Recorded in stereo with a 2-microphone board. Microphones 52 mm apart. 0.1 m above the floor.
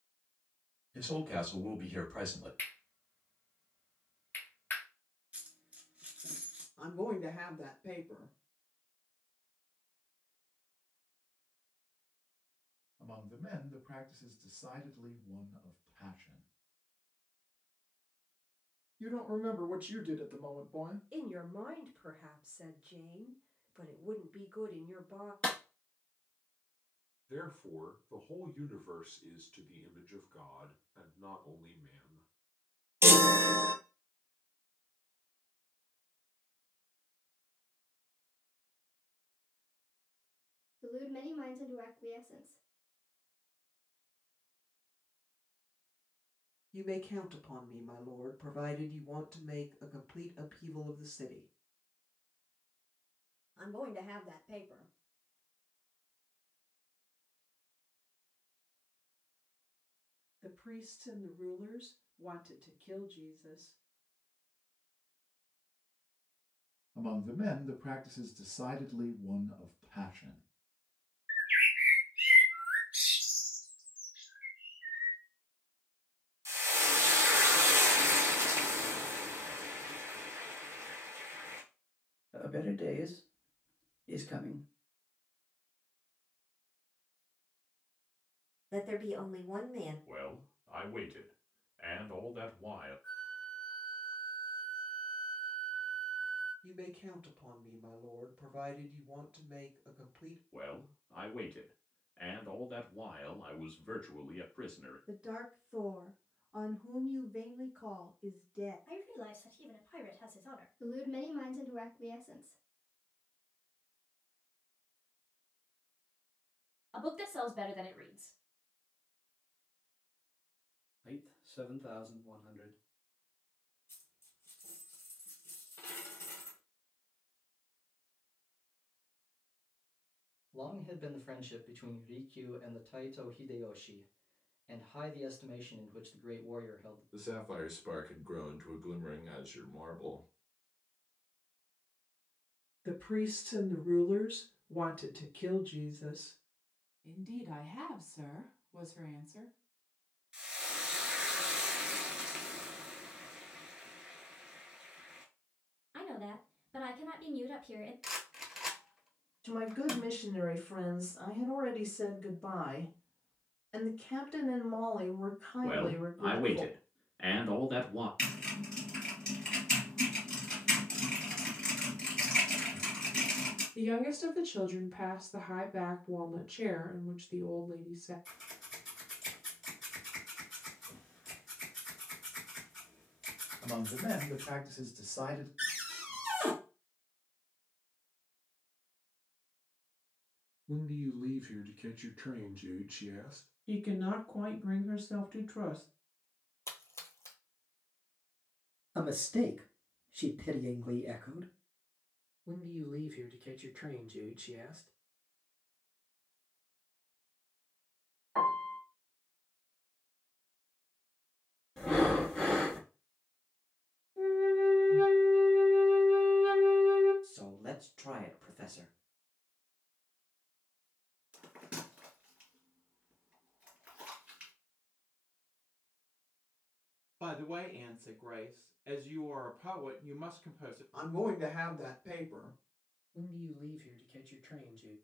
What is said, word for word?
His whole castle will be here presently. I'm going to have that paper. Among the men, the practice is decidedly one of passion. You don't remember what you did at the moment, boy? In your mind, perhaps, said Jane, but it wouldn't be good in your body. Therefore, the whole universe is to the image of God, and not only man. Delude many minds into acquiescence. You may count upon me, my lord, provided you want to make a complete upheaval of the city. I'm going to have that paper. The priests and the rulers wanted to kill Jesus. Among the men, the practice is decidedly one of passion. A better day is, is coming. Let there be only one man. Well, I waited, and all that while... You may count upon me, my lord, provided you want to make a complete... Well, I waited, and all that while I was virtually a prisoner. The dark Thor, on whom you vainly call, is dead. I realize that even a pirate has his honor. Delude many minds into acquiescence. A book that sells better than it reads. Height, seven thousand one hundred. Long had been the friendship between Rikyū and the Taito Hideyoshi, and high the estimation in which the great warrior held. The sapphire spark had grown to a glimmering azure marble. The priests and the rulers wanted to kill Jesus. Indeed I have, sir, was her answer. I know that, but I cannot be mute up here. It... To my good missionary friends, I had already said goodbye, and the captain and Molly were kindly well, regretful. I waited, and all that while... The youngest of the children passed the high-backed walnut chair in which the old lady sat. Among the men, the practice is decided... When do you leave here to catch your train, Jude? She asked. She cannot quite bring herself to trust. A mistake, she pityingly echoed. When do you leave here to catch your train, Jude? She asked. So let's try it, Professor. By the way, Anne, said Grace, as you are a poet, you must compose it. I'm going to have that paper. When do you leave here to catch your train, Jude?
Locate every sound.
0.9 s a man speaking: 5° left (ahead or behind), 1.8 m
2.6 s cutlery clinking: 40° left (ahead or behind), 1.2 m
5.3 s a dropped coin: 25° right (ahead or behind), 0.5 m
6.8 s a woman speaking: 30° left (ahead or behind), 1.2 m
13.0 s a man speaking: 15° right (ahead or behind), 1.9 m
19.0 s a woman speaking: 30° right (ahead or behind), 1.2 m
21.1 s a woman speaking: 20° right (ahead or behind), 1.4 m
25.4 s a clap: 20° left (ahead or behind), 0.9 m
27.3 s a man speaking: 25° left (ahead or behind), 1.7 m
33.0 s a chime: 50° right (ahead or behind), 0.5 m
40.8 s a woman speaking: 5° left (ahead or behind), 1.4 m
46.7 s a woman speaking: 10° left (ahead or behind), 2.0 m
53.6 s a woman speaking: 10° right (ahead or behind), 1.7 m
60.4 s a woman speaking: 20° right (ahead or behind), 1.5 m
67.0 s a man speaking: 5° right (ahead or behind), 1.8 m
71.3 s a bird: 30° right (ahead or behind), 1.1 m
76.5 s frying: 65° right (ahead or behind), 0.8 m
82.3 s a man speaking: 25° left (ahead or behind), 1.5 m
88.7 s a woman speaking: centre (ahead or behind), 1.6 m
90.1 s a man speaking: 20° right (ahead or behind), 1.3 m
93.0 s a flute: 25° left (ahead or behind), 1.3 m
96.6 s a woman speaking: 25° right (ahead or behind), 1.6 m
100.5 s a man speaking: 20° left (ahead or behind), 1.1 m
105.1 s a woman speaking: 15° right (ahead or behind), 1.2 m
108.9 s a woman speaking: 30° left (ahead or behind), 1.7 m
110.8 s a woman speaking: 10° left (ahead or behind), 1.8 m
116.9 s a woman speaking: 15° right (ahead or behind), 1.3 m
121.0 s a man speaking: 10° left (ahead or behind), 1.6 m
123.9 s a dropped coin: 50° left (ahead or behind), 1.3 m
130.5 s a man speaking: 25° left (ahead or behind), 1.9 m
137.1 s a man speaking: 5° right (ahead or behind), 1.1 m
142.8 s a woman speaking: 30° left (ahead or behind), 1.9 m
147.0 s a woman speaking: centre (ahead or behind), 1.5 m
150.3 s frying: 15° right (ahead or behind), 0.6 m
155.9 s a woman speaking: 20° right (ahead or behind), 1.9 m
158.0 s a rattle: 10° right (ahead or behind), 0.7 m
159.4 s a woman speaking: 20° left (ahead or behind), 1.7 m
165.6 s a man speaking: 5° left (ahead or behind), 1.2 m
168.2 s typing on a keyboard: 10° left (ahead or behind), 1.9 m
173.8 s a woman speaking: centre (ahead or behind), 1.4 m
178.2 s scissors: centre (ahead or behind), 1.6 m
183.6 s a man speaking: 25° left (ahead or behind), 1.7 m
185.6 s a cupboard door: 25° right (ahead or behind), 1.6 m
190.7 s a man speaking: 25° right (ahead or behind), 2.0 m
193.7 s a woman speaking: 15° left (ahead or behind), 1.2 m
196.7 s a splash: 60° left (ahead or behind), 0.5 m
198.9 s a man speaking: 30° right (ahead or behind), 1.4 m
202.5 s a man speaking: 25° right (ahead or behind), 1.1 m
208.3 s a piano: 10° left (ahead or behind), 2.0 m
211.8 s breathing: 15° left (ahead or behind), 1.5 m
214.2 s a flute: centre (ahead or behind), 1.5 m
217.2 s a man speaking: 5° left (ahead or behind), 1.7 m
221.3 s a bell: 25° right (ahead or behind), 1.7 m
227.2 s a woman speaking: 40° right (ahead or behind), 1.5 m
230.9 s a woman speaking: 15° right (ahead or behind), 1.3 m
233.1 s a man speaking: 10° left (ahead or behind), 1.8 m